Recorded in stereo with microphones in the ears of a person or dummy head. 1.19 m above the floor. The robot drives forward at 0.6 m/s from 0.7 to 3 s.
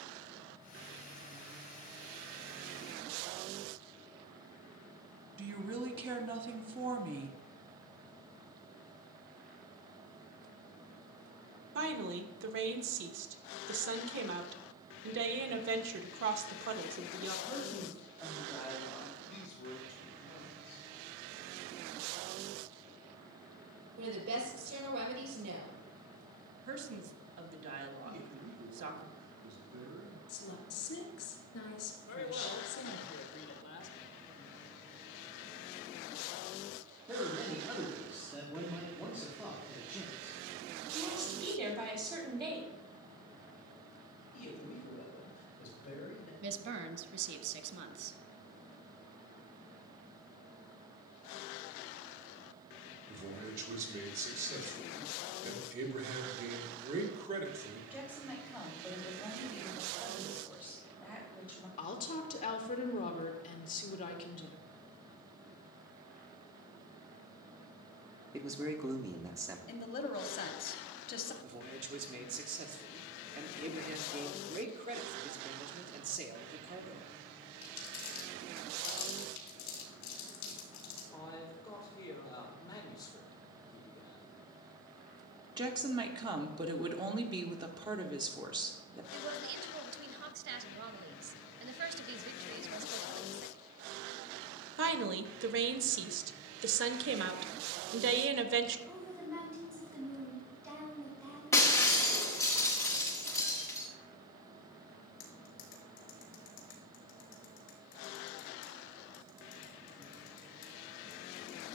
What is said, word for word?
Do you really care nothing for me? Finally, the rain ceased, the sun came out, and Diana ventured across the puddles of the yard. One of the best external remedies known. Persons of the dialogue. Soccer. Slot six. Nice. Very well. Same here. Read it last. There are many other beasts that one might once have thought had a chance. He wants to be there by a certain date. He of the weaker weapon was buried. Miss Burns received six months. The voyage was made successfully, and Abraham gained great credit for it. Jackson might come, but it was only the resource. That which I'll talk to Alfred and Robert and see what I can do. It was very gloomy in that sense. In the literal sense. Just the voyage was made successfully, and Abraham gained great credit for his management and sale of the cargo. I've got here a manuscript. Jackson might come, but it would only be with a part of his force. There was an interval between Hochstadt and Romilly's, and the first of these victories was for the Finally, the rain ceased, the sun came out, and Diana ventured over the mountains of the moon, down the valley.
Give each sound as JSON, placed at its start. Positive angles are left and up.
{"t": 5.4, "sound": "a woman speaking", "side_deg": -25, "distance_m": 0.6}
{"t": 11.8, "sound": "a woman speaking", "side_deg": -70, "distance_m": 0.9}
{"t": 17.5, "sound": "a man speaking", "side_deg": 0, "distance_m": 2.5}
{"t": 19.3, "sound": "a man speaking", "side_deg": 50, "distance_m": 1.6}
{"t": 24.0, "sound": "a woman speaking", "side_deg": -80, "distance_m": 4.5}
{"t": 26.7, "sound": "a man speaking", "side_deg": -70, "distance_m": 1.3}
{"t": 28.0, "sound": "a man speaking", "side_deg": -80, "distance_m": 2.0}
{"t": 30.3, "sound": "a woman speaking", "side_deg": 75, "distance_m": 2.0}
{"t": 32.1, "sound": "a man speaking", "side_deg": 60, "distance_m": 1.0}
{"t": 37.1, "sound": "a man speaking", "side_deg": -10, "distance_m": 1.6}
{"t": 40.9, "sound": "a woman speaking", "side_deg": -25, "distance_m": 3.0}
{"t": 44.3, "sound": "a man speaking", "side_deg": 40, "distance_m": 4.5}
{"t": 46.4, "sound": "a woman speaking", "side_deg": -55, "distance_m": 0.9}
{"t": 53.1, "sound": "a man speaking", "side_deg": -50, "distance_m": 2.0}
{"t": 57.9, "sound": "a woman speaking", "side_deg": -5, "distance_m": 3.0}
{"t": 61.8, "sound": "a woman speaking", "side_deg": 35, "distance_m": 0.9}
{"t": 68.3, "sound": "a man speaking", "side_deg": -15, "distance_m": 0.7}
{"t": 69.7, "sound": "a woman speaking", "side_deg": 40, "distance_m": 0.7}
{"t": 71.4, "sound": "a man speaking", "side_deg": -40, "distance_m": 1.0}
{"t": 77.6, "sound": "crumpling", "side_deg": 70, "distance_m": 2.5}
{"t": 81.1, "sound": "a man speaking", "side_deg": 15, "distance_m": 1.4}
{"t": 85.6, "sound": "a woman speaking", "side_deg": -20, "distance_m": 0.7}
{"t": 89.1, "sound": "a woman speaking", "side_deg": -50, "distance_m": 0.6}
{"t": 94.8, "sound": "a woman speaking", "side_deg": -60, "distance_m": 0.7}
{"t": 98.9, "sound": "a woman speaking", "side_deg": -15, "distance_m": 3.5}
{"t": 101.5, "sound": "breaking glass", "side_deg": 10, "distance_m": 1.0}
{"t": 105.2, "sound": "cutlery clinking", "side_deg": 70, "distance_m": 2.0}